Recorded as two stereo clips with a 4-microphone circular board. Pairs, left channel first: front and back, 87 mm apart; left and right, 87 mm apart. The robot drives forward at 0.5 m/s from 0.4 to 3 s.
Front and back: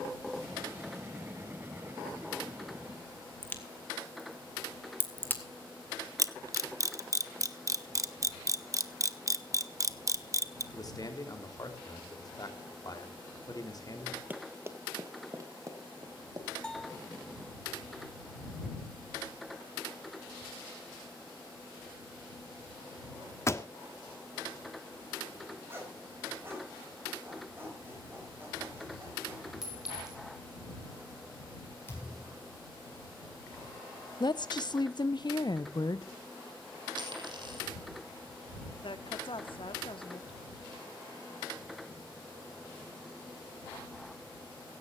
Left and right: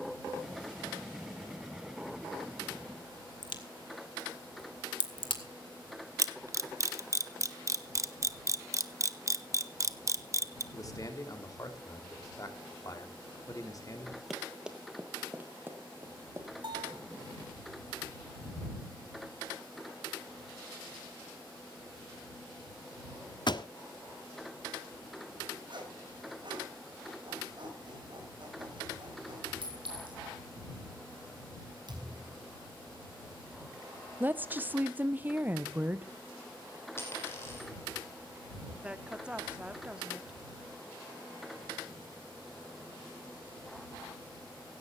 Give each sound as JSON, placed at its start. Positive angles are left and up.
{"t": 3.4, "sound": "a crack", "azimuth_deg": 70, "distance_m": 2.0}
{"t": 6.2, "sound": "a camera shutter", "azimuth_deg": -135, "distance_m": 0.8}
{"t": 10.7, "sound": "a man speaking", "azimuth_deg": 45, "distance_m": 3.5}
{"t": 14.3, "sound": "running footsteps", "azimuth_deg": -170, "distance_m": 1.7}
{"t": 16.6, "sound": "a bell", "azimuth_deg": -80, "distance_m": 2.5}
{"t": 23.5, "sound": "a pop", "azimuth_deg": 60, "distance_m": 1.1}
{"t": 25.7, "sound": "a zipper", "azimuth_deg": -115, "distance_m": 6.5}
{"t": 29.6, "sound": "a clink", "azimuth_deg": -95, "distance_m": 5.0}
{"t": 31.9, "sound": "a thud", "azimuth_deg": -65, "distance_m": 5.0}
{"t": 34.2, "sound": "a woman speaking", "azimuth_deg": -25, "distance_m": 0.9}
{"t": 37.0, "sound": "a dropped coin", "azimuth_deg": 150, "distance_m": 6.0}
{"t": 38.8, "sound": "a woman speaking", "azimuth_deg": -10, "distance_m": 1.4}